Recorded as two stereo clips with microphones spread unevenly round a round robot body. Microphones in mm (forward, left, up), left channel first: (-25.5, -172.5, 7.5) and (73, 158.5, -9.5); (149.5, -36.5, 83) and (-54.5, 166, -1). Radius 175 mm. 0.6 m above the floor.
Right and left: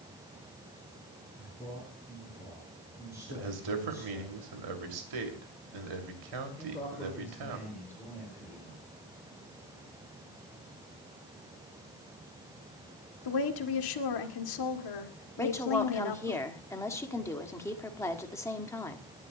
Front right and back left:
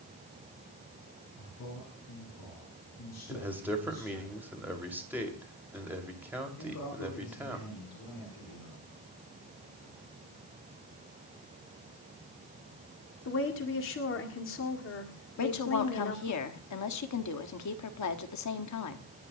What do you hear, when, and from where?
1.4 s a man speaking: 10° right, 7 m
3.3 s a man speaking: 55° left, 2.5 m
6.6 s a man speaking: 20° right, 9.5 m
13.2 s a woman speaking: 100° right, 1.9 m
15.4 s a woman speaking: 25° right, 1.6 m